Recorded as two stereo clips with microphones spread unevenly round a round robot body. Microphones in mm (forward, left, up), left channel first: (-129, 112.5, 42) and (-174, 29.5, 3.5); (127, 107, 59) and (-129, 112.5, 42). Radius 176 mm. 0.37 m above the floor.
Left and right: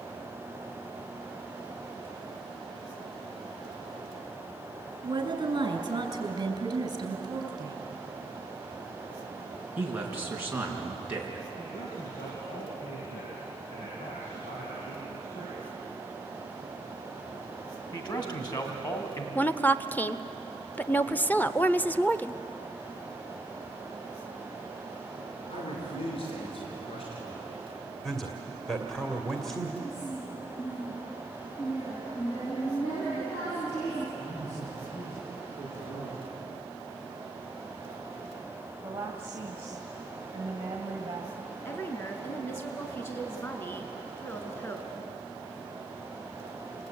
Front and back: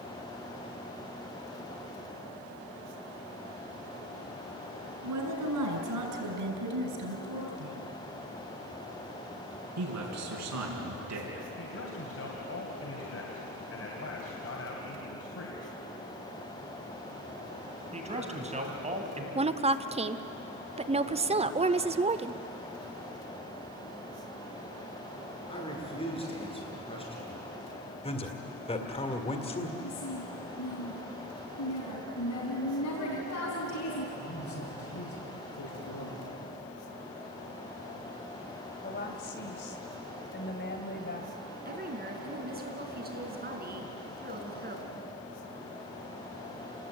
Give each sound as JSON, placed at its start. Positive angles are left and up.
{"t": 5.0, "sound": "a woman speaking", "azimuth_deg": -160, "distance_m": 4.5}
{"t": 9.8, "sound": "a man speaking", "azimuth_deg": 170, "distance_m": 5.0}
{"t": 11.6, "sound": "a man speaking", "azimuth_deg": 25, "distance_m": 3.0}
{"t": 17.9, "sound": "a man speaking", "azimuth_deg": 115, "distance_m": 3.0}
{"t": 19.4, "sound": "a woman speaking", "azimuth_deg": 165, "distance_m": 0.9}
{"t": 25.5, "sound": "a man speaking", "azimuth_deg": 70, "distance_m": 7.5}
{"t": 28.0, "sound": "a man speaking", "azimuth_deg": -60, "distance_m": 1.8}
{"t": 29.8, "sound": "a woman speaking", "azimuth_deg": 10, "distance_m": 4.5}
{"t": 34.1, "sound": "a man speaking", "azimuth_deg": 30, "distance_m": 7.5}
{"t": 38.8, "sound": "a woman speaking", "azimuth_deg": -50, "distance_m": 1.7}
{"t": 41.6, "sound": "a woman speaking", "azimuth_deg": 125, "distance_m": 4.5}